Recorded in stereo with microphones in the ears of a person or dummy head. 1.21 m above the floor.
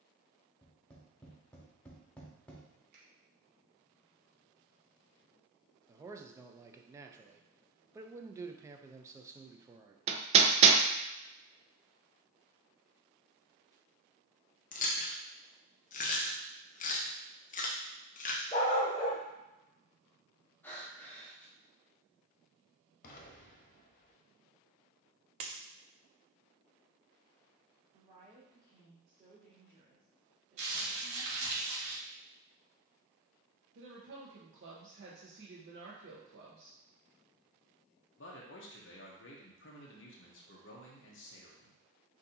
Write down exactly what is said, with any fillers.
The horses don't like it naturally, but it wouldn't do to pamper them so soon before our... The riot became so dangerous that the Republican clubs had seceded monarchical clubs. But at Oyster Bay are great and permanent amusements for rowing and sailing.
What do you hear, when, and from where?
0.6 s tapping: 5° left (ahead or behind), 1.3 m
2.9 s a finger snap: 65° right (ahead or behind), 2.5 m
5.9 s a man speaking: 20° right (ahead or behind), 0.5 m
10.1 s hammering: 35° right (ahead or behind), 0.6 m
14.7 s chewing: 40° left (ahead or behind), 0.5 m
18.5 s a dog barking: 15° left (ahead or behind), 0.8 m
20.6 s breathing: 15° left (ahead or behind), 0.6 m
23.0 s an explosion: 50° left (ahead or behind), 1.0 m
25.4 s a dropped coin: 35° right (ahead or behind), 0.7 m
27.9 s a woman speaking: 35° right (ahead or behind), 1.9 m
30.6 s crumpling: 65° right (ahead or behind), 2 m
33.8 s a woman speaking: 70° right (ahead or behind), 1.0 m
38.2 s a man speaking: 60° left (ahead or behind), 1.0 m